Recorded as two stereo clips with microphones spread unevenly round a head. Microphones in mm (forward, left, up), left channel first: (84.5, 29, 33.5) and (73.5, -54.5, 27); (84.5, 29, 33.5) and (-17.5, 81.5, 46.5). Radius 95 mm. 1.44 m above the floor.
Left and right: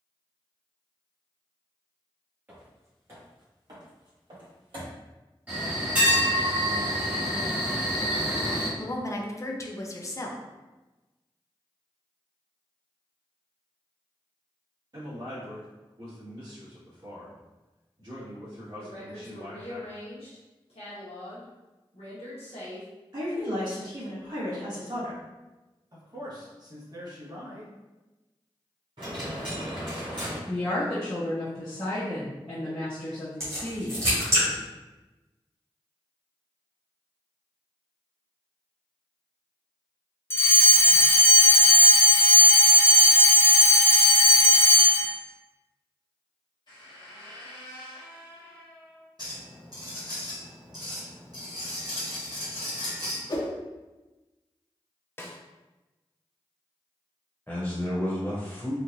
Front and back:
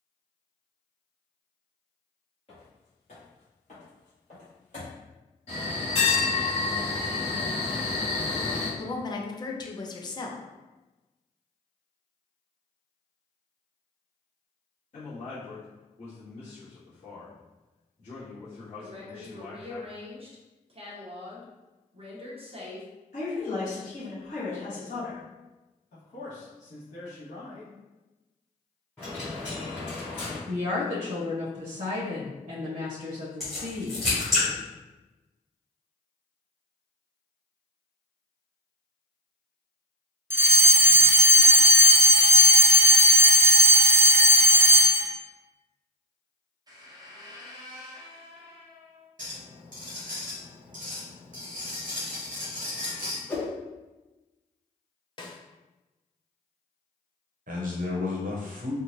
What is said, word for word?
The woman I referred to was yourself. Emma Ladbruk was the mistress of the farm. Jointly with her The husband, records she were might have. rearranged, cataloged, rendered safe. I realized that even a pirate has his honor. Of course, since there she ride. We are the children of Poseidon and the masters of the sea. As there was enough food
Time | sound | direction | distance
2.5 | footsteps | 45° right | 1.6 m
5.5 | a bell | 30° right | 1.6 m
8.8 | a woman speaking | 25° left | 0.7 m
14.9 | a man speaking | 65° right | 1.6 m
18.8 | a woman speaking | 120° left | 1.0 m
23.1 | a woman speaking | 60° right | 1.9 m
25.9 | a man speaking | 55° right | 1.6 m
29.0 | a dropped coin | 115° right | 1.4 m
30.5 | a woman speaking | 145° left | 0.9 m
33.4 | a crack | 130° right | 1.2 m
40.3 | a fire alarm | 100° left | 0.8 m
46.7 | a squeak | 110° left | 0.8 m
49.2 | a clink | 170° right | 0.7 m
53.3 | a whoosh | 45° left | 1.0 m
55.2 | a snare drum | 25° left | 0.8 m
57.5 | a man speaking | 165° left | 0.7 m